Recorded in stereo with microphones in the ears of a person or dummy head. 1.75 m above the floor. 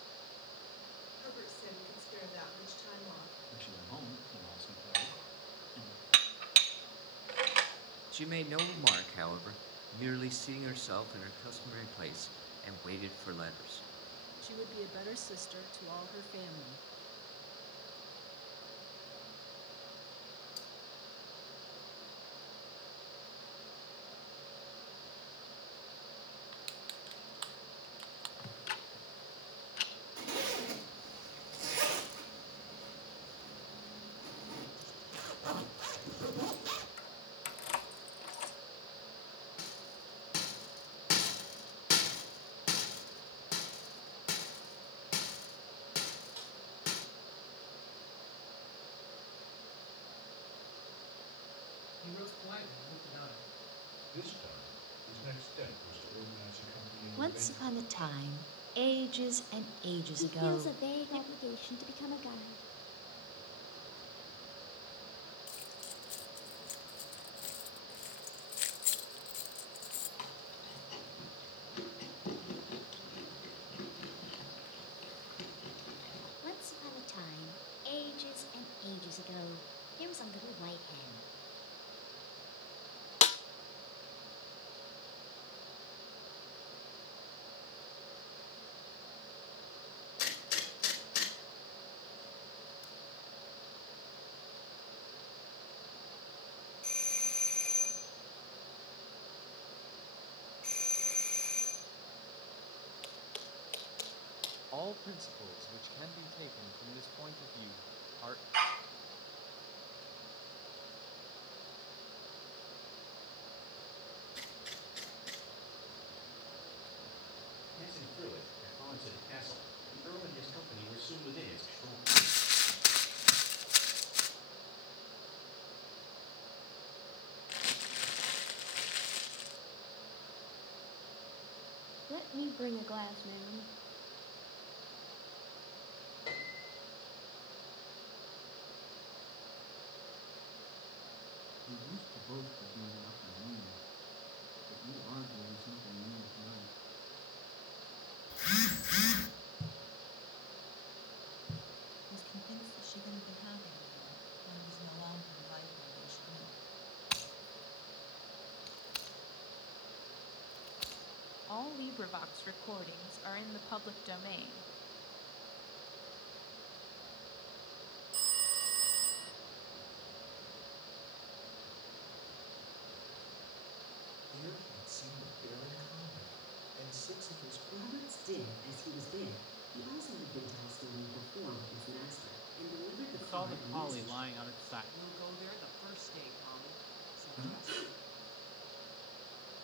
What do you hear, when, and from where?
1.2 s a woman speaking: 45° left (ahead or behind), 7.5 m
3.5 s a man speaking: 10° left (ahead or behind), 3 m
4.9 s dishes clattering: 35° right (ahead or behind), 0.9 m
8.1 s a man speaking: 70° right (ahead or behind), 1.1 m
14.4 s a woman speaking: 60° right (ahead or behind), 0.9 m
20.6 s cutlery clinking: 35° left (ahead or behind), 2 m
26.5 s crushing: 30° right (ahead or behind), 0.7 m
28.4 s ticking: 45° left (ahead or behind), 1.1 m
30.2 s a zipper: 60° right (ahead or behind), 2.5 m
34.8 s a zipper: 80° right, 1.5 m
37.0 s keys jangling: 35° left (ahead or behind), 1.0 m
39.6 s a rattle: 50° left (ahead or behind), 1.5 m
46.4 s a snare drum: 10° right (ahead or behind), 6 m
52.0 s a man speaking: 70° left (ahead or behind), 10 m
54.1 s a man speaking: 65° right (ahead or behind), 5.5 m
57.2 s a woman speaking: 60° right (ahead or behind), 1.0 m
60.2 s a woman speaking: 85° left, 0.8 m
65.5 s keys jangling: 35° left (ahead or behind), 0.8 m
70.2 s chewing: 40° left (ahead or behind), 5 m
76.4 s a woman speaking: 50° left (ahead or behind), 1.9 m
83.2 s a snare drum: 40° left (ahead or behind), 0.7 m
90.2 s a gunshot: 55° left (ahead or behind), 4.5 m
96.8 s a doorbell: 5° left (ahead or behind), 0.7 m
103.0 s footsteps: centre (ahead or behind), 2.5 m; by 104.5 s 30° left (ahead or behind), 3 m
104.7 s a man speaking: 15° right (ahead or behind), 0.9 m
108.5 s a dog barking: 55° right (ahead or behind), 6.5 m
114.3 s a gunshot: 5° right (ahead or behind), 6 m
117.8 s a man speaking: 5° left (ahead or behind), 5.5 m
122.1 s crumpling: 55° left (ahead or behind), 1.6 m
127.5 s crumpling: 40° left (ahead or behind), 1.4 m
132.1 s a woman speaking: 15° right (ahead or behind), 1.1 m
136.3 s a piano: 25° left (ahead or behind), 6 m
141.7 s a man speaking: 35° right (ahead or behind), 2.5 m
148.3 s a phone buzzing: 60° left (ahead or behind), 1.7 m
149.6 s a thud: 20° right (ahead or behind), 2 m
152.1 s a woman speaking: 85° left, 2.5 m
157.1 s scissors: 10° left (ahead or behind), 1.1 m
161.5 s a woman speaking: 25° left (ahead or behind), 0.9 m
168.1 s a phone ringing: 30° right (ahead or behind), 0.8 m
174.3 s a man speaking: 85° right, 5.5 m
177.7 s a woman speaking: 55° right (ahead or behind), 5.5 m
183.1 s a man speaking: 5° right (ahead or behind), 1.0 m
184.9 s a woman speaking: 85° right, 2 m
187.4 s breathing: 60° right (ahead or behind), 5.5 m